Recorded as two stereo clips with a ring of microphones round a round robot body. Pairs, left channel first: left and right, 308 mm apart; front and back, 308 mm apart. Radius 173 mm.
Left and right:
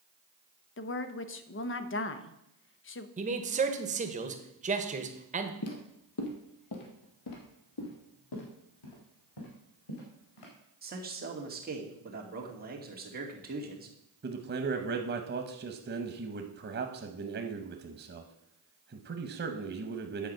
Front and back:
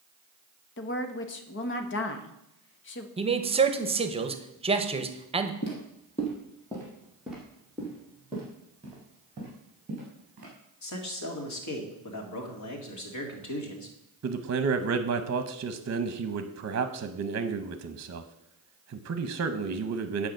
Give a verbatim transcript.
The word which will not die. Should... He made certain sigils, gestures, and... Such seldom escape without broken legs or severe contusions. Could the planner have read my thoughts just then, he would perhaps have been angry with himself. And pretty certainly he would have been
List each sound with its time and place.
0.8 s a woman speaking: 45° left, 0.9 m
3.2 s a man speaking: 130° right, 1.0 m
5.6 s footsteps: 60° left, 1.6 m; by 10.5 s 115° left, 3.5 m
10.8 s a man speaking: 30° right, 2.5 m
14.2 s a man speaking: 140° right, 0.8 m